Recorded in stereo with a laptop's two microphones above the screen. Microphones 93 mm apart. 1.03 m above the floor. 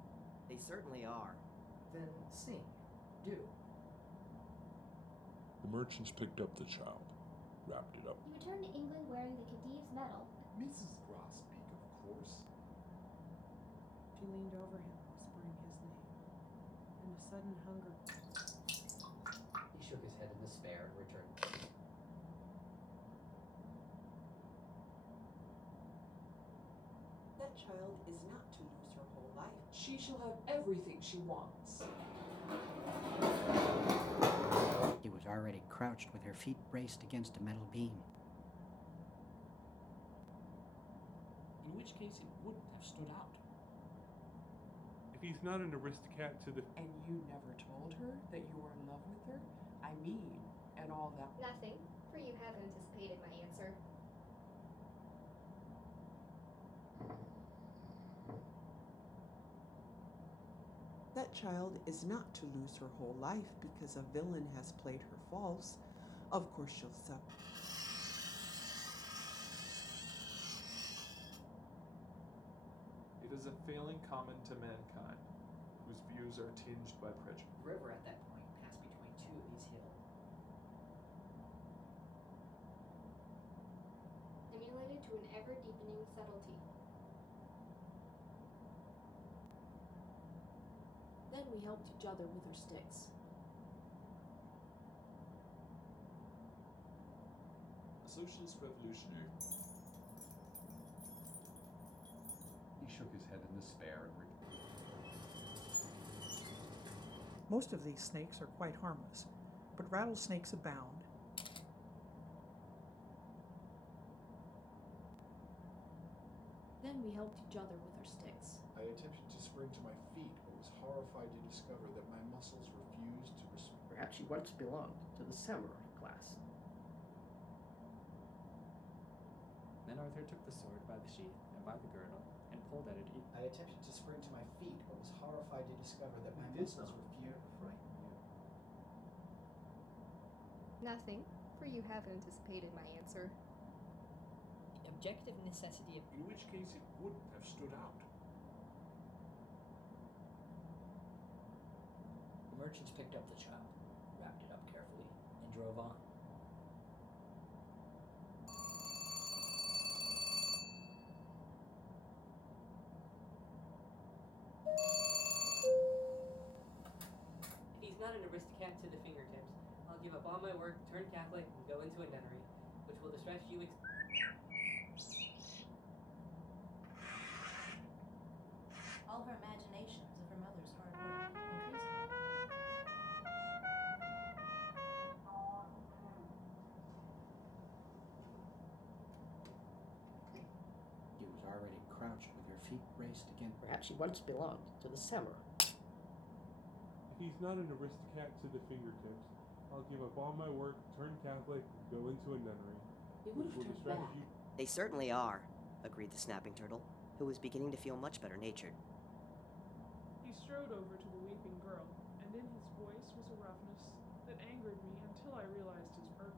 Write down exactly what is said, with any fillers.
They certainly are. Then sing. Do. The merchants picked up the child, wrapped it up. He returned to England wearing the Khedive's medal. Missus Grosbeak, of course. She leaned over him, whispering his name, and a sudden hunger. He shook his head in despair and returned. That child is not to lose her whole life. She shall have everything she wants. She was already crouched with her feet braced against a metal beam. In which case it wouldn't have stood out. If he's not an aristocrat to the... And you never told her that you were in love with her? I mean, and all that... Nothing, for you have anticipated my answer. That child is not to lose her whole life because a villain has played her false. Of course she'll suffer. It is a failing common to mankind, whose views are tinged by prejudice. The river at that point passed between two of these hills. Stimulated to an ever-deepening subtlety. Then we helped each other with our sticks. A socialist revolutionary. He shook his head in despair and returned. Most of these snakes are quite harmless, but rattlesnakes abound. Then we helped each other with our sticks. I attempted to spring to my feet, but was horrified to discover that my muscles refused to respond. Perhaps she once belonged to the samurai class. Then Arthur took the sword by the sheath and by the girdle and pulled at it. I attempted to spring to my feet, but was horrified to discover that my muscles refused to frighten you. Nothing, for you have anticipated my answer. Objective necessity of... In which case it wouldn't have stood out. The merchants picked up the child, wrapped it up carefully, and drove on. If he's not an aristocrat to the fingertips, I'll give up all my work, turn Catholic, and go into a nunnery, which will distress you ex- All her imaginations of her mother's hard work increased her. She was already crouched with her feet braced against... Perhaps she once belonged to the samurai. If he's not an aristocrat to the fingertips, I'll give up all my work, turn Catholic, and go into a nunnery. It would have turned back. You. They certainly are, agreed the snapping turtle, who was beginning to feel much better-natured. He strode over to the weeping girl, and in his voice was a roughness that angered me until I realized his purpose.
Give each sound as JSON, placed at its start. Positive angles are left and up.
{"t": 0.5, "sound": "a man speaking", "side_deg": -20, "distance_m": 0.7}
{"t": 1.9, "sound": "a man speaking", "side_deg": -35, "distance_m": 1.6}
{"t": 5.6, "sound": "a man speaking", "side_deg": -75, "distance_m": 0.5}
{"t": 8.2, "sound": "a woman speaking", "side_deg": -75, "distance_m": 1.8}
{"t": 10.5, "sound": "a man speaking", "side_deg": -15, "distance_m": 1.6}
{"t": 14.2, "sound": "a woman speaking", "side_deg": -20, "distance_m": 1.2}
{"t": 18.1, "sound": "dripping", "side_deg": -40, "distance_m": 2.0}
{"t": 19.7, "sound": "a man speaking", "side_deg": -45, "distance_m": 2.5}
{"t": 21.4, "sound": "chewing", "side_deg": -10, "distance_m": 1.2}
{"t": 27.4, "sound": "a woman speaking", "side_deg": -65, "distance_m": 3.5}
{"t": 29.7, "sound": "a woman speaking", "side_deg": -85, "distance_m": 2.5}
{"t": 31.8, "sound": "running footsteps", "side_deg": -65, "distance_m": 4.0}
{"t": 35.0, "sound": "a man speaking", "side_deg": 0, "distance_m": 0.6}
{"t": 41.6, "sound": "a man speaking", "side_deg": 80, "distance_m": 1.1}
{"t": 45.1, "sound": "a man speaking", "side_deg": -15, "distance_m": 0.7}
{"t": 46.8, "sound": "a woman speaking", "side_deg": 5, "distance_m": 1.3}
{"t": 51.4, "sound": "a woman speaking", "side_deg": -40, "distance_m": 3.5}
{"t": 56.9, "sound": "a crack", "side_deg": -40, "distance_m": 1.6}
{"t": 61.1, "sound": "a woman speaking", "side_deg": 40, "distance_m": 0.6}
{"t": 67.3, "sound": "cutlery clinking", "side_deg": -45, "distance_m": 1.1}
{"t": 73.2, "sound": "a man speaking", "side_deg": -40, "distance_m": 1.9}
{"t": 77.6, "sound": "a man speaking", "side_deg": -60, "distance_m": 3.5}
{"t": 84.5, "sound": "a woman speaking", "side_deg": -55, "distance_m": 4.0}
{"t": 91.3, "sound": "a woman speaking", "side_deg": 40, "distance_m": 1.0}
{"t": 98.0, "sound": "a man speaking", "side_deg": 40, "distance_m": 1.3}
{"t": 99.4, "sound": "keys jangling", "side_deg": -45, "distance_m": 2.0}
{"t": 102.8, "sound": "a man speaking", "side_deg": -10, "distance_m": 1.4}
{"t": 104.4, "sound": "a squeak", "side_deg": -50, "distance_m": 1.6}
{"t": 107.5, "sound": "a man speaking", "side_deg": -30, "distance_m": 0.8}
{"t": 111.4, "sound": "a camera shutter", "side_deg": 65, "distance_m": 0.5}
{"t": 116.8, "sound": "a woman speaking", "side_deg": -5, "distance_m": 1.1}
{"t": 118.8, "sound": "a man speaking", "side_deg": -70, "distance_m": 3.0}
{"t": 123.9, "sound": "a man speaking", "side_deg": 15, "distance_m": 1.2}
{"t": 129.8, "sound": "a man speaking", "side_deg": 0, "distance_m": 1.0}
{"t": 133.3, "sound": "a man speaking", "side_deg": -65, "distance_m": 3.0}
{"t": 136.3, "sound": "a man speaking", "side_deg": -30, "distance_m": 4.0}
{"t": 140.8, "sound": "a woman speaking", "side_deg": -35, "distance_m": 0.8}
{"t": 144.8, "sound": "a man speaking", "side_deg": 75, "distance_m": 0.8}
{"t": 146.1, "sound": "a man speaking", "side_deg": -25, "distance_m": 1.8}
{"t": 152.5, "sound": "a man speaking", "side_deg": -80, "distance_m": 2.5}
{"t": 158.5, "sound": "a phone ringing", "side_deg": -35, "distance_m": 2.5}
{"t": 164.7, "sound": "a chime", "side_deg": -70, "distance_m": 5.0}
{"t": 167.7, "sound": "a man speaking", "side_deg": -75, "distance_m": 3.0}
{"t": 173.8, "sound": "a bird", "side_deg": 25, "distance_m": 0.6}
{"t": 176.8, "sound": "tearing paper", "side_deg": -40, "distance_m": 4.0}
{"t": 179.1, "sound": "a woman speaking", "side_deg": -15, "distance_m": 2.5}
{"t": 180.9, "sound": "a trumpet", "side_deg": -30, "distance_m": 0.6}
{"t": 185.2, "sound": "a sliding door", "side_deg": -35, "distance_m": 0.7}
{"t": 191.2, "sound": "a man speaking", "side_deg": -70, "distance_m": 2.0}
{"t": 193.6, "sound": "a man speaking", "side_deg": 75, "distance_m": 0.8}
{"t": 195.6, "sound": "breaking glass", "side_deg": 85, "distance_m": 0.7}
{"t": 197.1, "sound": "a man speaking", "side_deg": -75, "distance_m": 0.6}
{"t": 203.2, "sound": "a woman speaking", "side_deg": -45, "distance_m": 2.5}
{"t": 204.6, "sound": "a man speaking", "side_deg": 5, "distance_m": 0.6}
{"t": 210.2, "sound": "a woman speaking", "side_deg": -10, "distance_m": 0.7}